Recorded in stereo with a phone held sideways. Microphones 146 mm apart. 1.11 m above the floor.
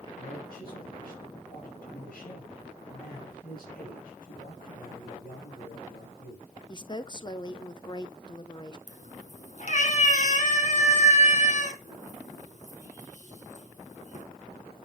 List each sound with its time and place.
0.2 s a man speaking: 80° left, 6 m
6.7 s a woman speaking: 35° left (ahead or behind), 1.1 m
8.9 s a cat meowing: 55° left (ahead or behind), 3 m